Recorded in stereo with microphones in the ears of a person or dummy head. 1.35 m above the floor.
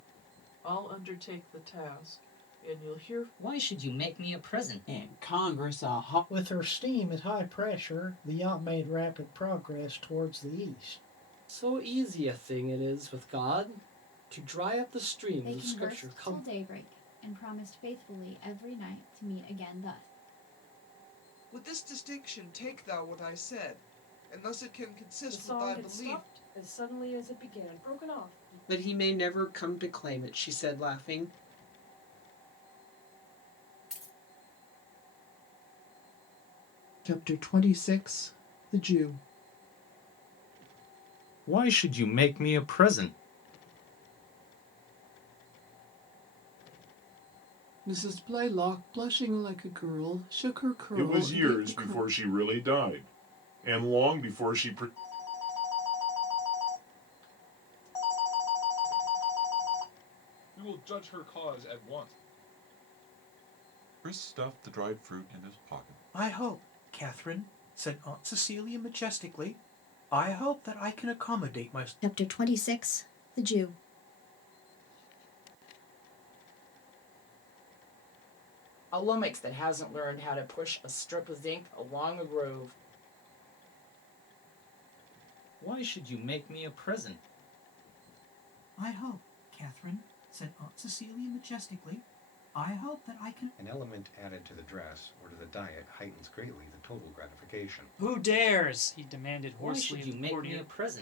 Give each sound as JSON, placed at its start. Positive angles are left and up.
{"t": 0.6, "sound": "a woman speaking", "side_deg": 35, "distance_m": 1.3}
{"t": 3.4, "sound": "a man speaking", "side_deg": 60, "distance_m": 1.6}
{"t": 4.9, "sound": "a woman speaking", "side_deg": 60, "distance_m": 1.0}
{"t": 6.3, "sound": "a man speaking", "side_deg": 25, "distance_m": 0.9}
{"t": 11.5, "sound": "a man speaking", "side_deg": -30, "distance_m": 0.8}
{"t": 15.4, "sound": "a woman speaking", "side_deg": 85, "distance_m": 1.1}
{"t": 21.5, "sound": "a woman speaking", "side_deg": 50, "distance_m": 1.2}
{"t": 25.3, "sound": "a woman speaking", "side_deg": 55, "distance_m": 1.3}
{"t": 28.7, "sound": "a woman speaking", "side_deg": 60, "distance_m": 1.0}
{"t": 33.9, "sound": "a dropped coin", "side_deg": -5, "distance_m": 0.7}
{"t": 37.0, "sound": "a woman speaking", "side_deg": 50, "distance_m": 0.5}
{"t": 41.5, "sound": "a man speaking", "side_deg": 50, "distance_m": 0.5}
{"t": 47.9, "sound": "a woman speaking", "side_deg": -25, "distance_m": 0.6}
{"t": 51.0, "sound": "a man speaking", "side_deg": -20, "distance_m": 1.0}
{"t": 55.0, "sound": "a phone ringing", "side_deg": 20, "distance_m": 0.8}
{"t": 60.6, "sound": "a man speaking", "side_deg": 30, "distance_m": 0.8}
{"t": 64.0, "sound": "a man speaking", "side_deg": -70, "distance_m": 0.7}
{"t": 66.1, "sound": "a man speaking", "side_deg": 15, "distance_m": 0.8}
{"t": 72.0, "sound": "a woman speaking", "side_deg": 65, "distance_m": 0.7}
{"t": 78.9, "sound": "a woman speaking", "side_deg": 20, "distance_m": 1.0}
{"t": 85.6, "sound": "a man speaking", "side_deg": 55, "distance_m": 0.9}
{"t": 88.8, "sound": "a man speaking", "side_deg": 40, "distance_m": 1.7}
{"t": 93.6, "sound": "a man speaking", "side_deg": 15, "distance_m": 1.0}
{"t": 98.0, "sound": "a man speaking", "side_deg": 40, "distance_m": 0.8}
{"t": 99.6, "sound": "a man speaking", "side_deg": -35, "distance_m": 0.7}